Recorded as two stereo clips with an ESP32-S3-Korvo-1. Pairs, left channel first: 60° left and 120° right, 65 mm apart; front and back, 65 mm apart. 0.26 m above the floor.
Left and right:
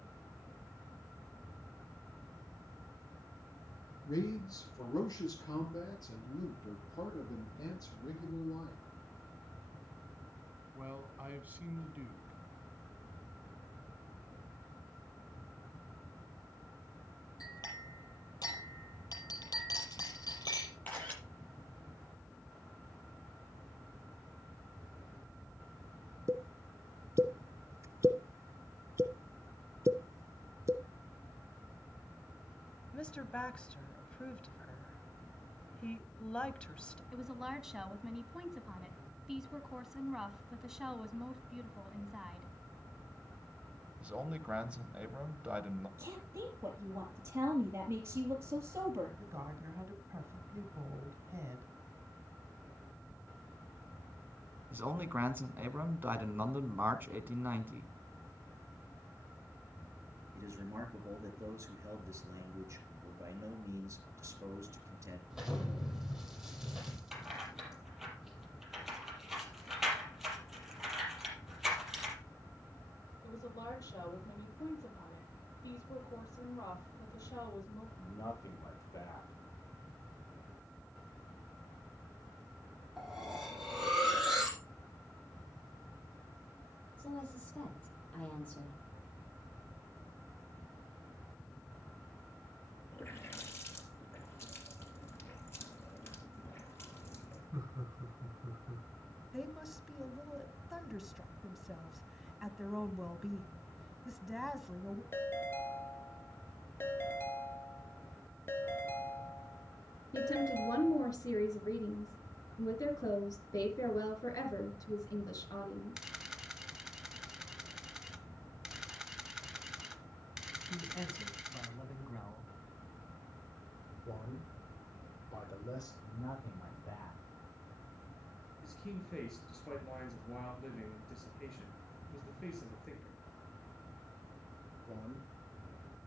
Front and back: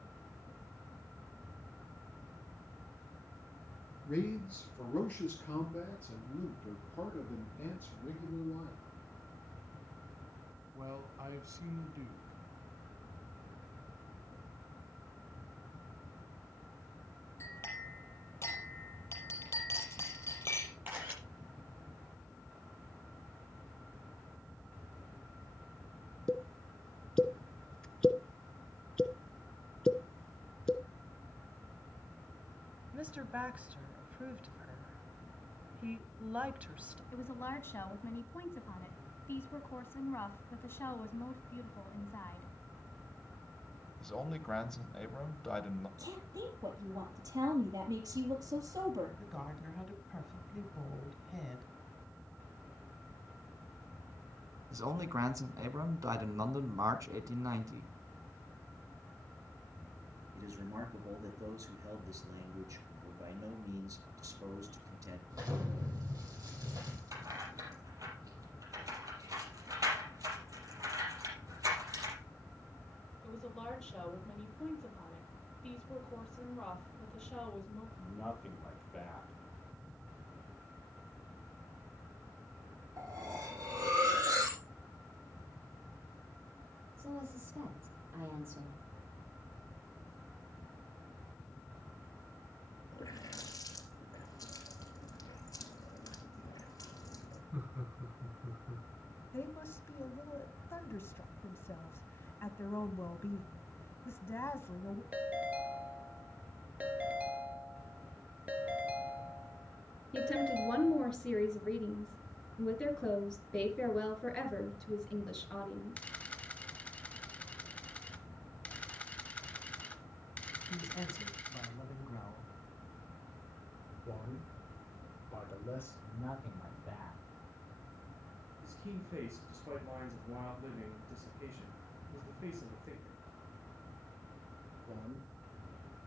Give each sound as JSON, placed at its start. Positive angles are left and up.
{"t": 4.1, "sound": "a man speaking", "azimuth_deg": 70, "distance_m": 3.5}
{"t": 10.7, "sound": "a man speaking", "azimuth_deg": 180, "distance_m": 1.9}
{"t": 17.4, "sound": "a clink", "azimuth_deg": 45, "distance_m": 4.5}
{"t": 20.9, "sound": "a camera shutter", "azimuth_deg": 125, "distance_m": 8.0}
{"t": 26.3, "sound": "a pop", "azimuth_deg": -80, "distance_m": 0.8}
{"t": 32.9, "sound": "a woman speaking", "azimuth_deg": 125, "distance_m": 1.2}
{"t": 37.1, "sound": "a woman speaking", "azimuth_deg": -40, "distance_m": 1.6}
{"t": 44.0, "sound": "a man speaking", "azimuth_deg": -75, "distance_m": 1.3}
{"t": 46.0, "sound": "a woman speaking", "azimuth_deg": -170, "distance_m": 5.5}
{"t": 49.2, "sound": "a woman speaking", "azimuth_deg": -95, "distance_m": 2.0}
{"t": 54.7, "sound": "a man speaking", "azimuth_deg": -175, "distance_m": 1.8}
{"t": 60.4, "sound": "a man speaking", "azimuth_deg": -160, "distance_m": 4.0}
{"t": 65.3, "sound": "an explosion", "azimuth_deg": 155, "distance_m": 7.0}
{"t": 67.1, "sound": "keys jangling", "azimuth_deg": 155, "distance_m": 4.5}
{"t": 73.2, "sound": "a woman speaking", "azimuth_deg": 80, "distance_m": 8.0}
{"t": 78.0, "sound": "a man speaking", "azimuth_deg": 90, "distance_m": 7.0}
{"t": 83.0, "sound": "cutlery clinking", "azimuth_deg": 155, "distance_m": 6.5}
{"t": 87.0, "sound": "a woman speaking", "azimuth_deg": 130, "distance_m": 9.0}
{"t": 92.9, "sound": "a running tap", "azimuth_deg": 10, "distance_m": 3.5}
{"t": 97.5, "sound": "laughter", "azimuth_deg": -125, "distance_m": 2.5}
{"t": 99.3, "sound": "a woman speaking", "azimuth_deg": -35, "distance_m": 1.4}
{"t": 105.1, "sound": "a ringtone", "azimuth_deg": 115, "distance_m": 1.4}
{"t": 110.1, "sound": "a woman speaking", "azimuth_deg": 80, "distance_m": 4.5}
{"t": 116.0, "sound": "a camera shutter", "azimuth_deg": -45, "distance_m": 1.3}
{"t": 120.7, "sound": "a man speaking", "azimuth_deg": -5, "distance_m": 2.0}
{"t": 124.0, "sound": "a man speaking", "azimuth_deg": 60, "distance_m": 5.5}
{"t": 126.0, "sound": "a man speaking", "azimuth_deg": 100, "distance_m": 8.5}
{"t": 128.6, "sound": "a man speaking", "azimuth_deg": 140, "distance_m": 4.5}
{"t": 134.9, "sound": "a man speaking", "azimuth_deg": 150, "distance_m": 5.0}